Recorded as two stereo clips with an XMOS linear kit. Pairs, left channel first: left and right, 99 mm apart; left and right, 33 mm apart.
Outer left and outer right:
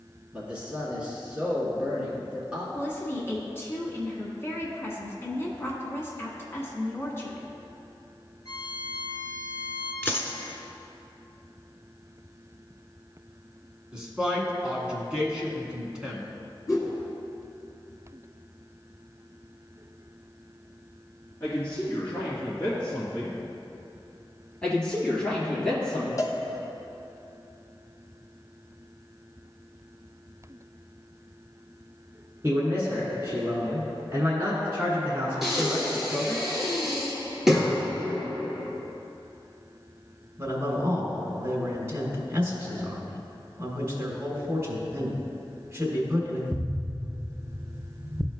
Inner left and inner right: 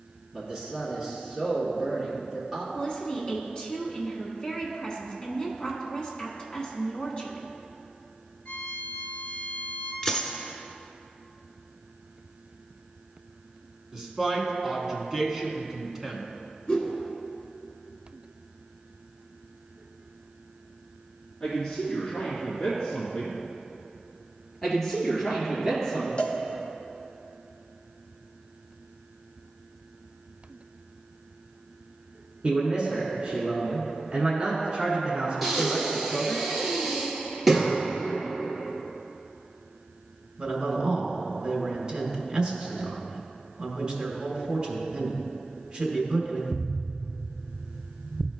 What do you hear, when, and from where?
0.3 s a man speaking: 10° right (ahead or behind), 1.9 m
2.8 s a woman speaking: 30° left (ahead or behind), 1.3 m
8.4 s a violin: 50° left (ahead or behind), 1.4 m
10.0 s a dropped coin: 25° left (ahead or behind), 0.9 m
13.9 s a man speaking: 10° right (ahead or behind), 1.1 m
16.7 s a whoosh: 35° left (ahead or behind), 1.5 m
21.4 s a man speaking: 25° left (ahead or behind), 1.9 m
24.6 s a man speaking: 10° left (ahead or behind), 2.5 m
26.2 s a cowbell: 35° left (ahead or behind), 0.9 m
32.4 s a man speaking: 30° right (ahead or behind), 1.4 m
35.4 s breathing: 5° right (ahead or behind), 1.7 m
40.4 s a man speaking: 25° right (ahead or behind), 1.9 m
46.5 s an explosion: 35° right (ahead or behind), 0.5 m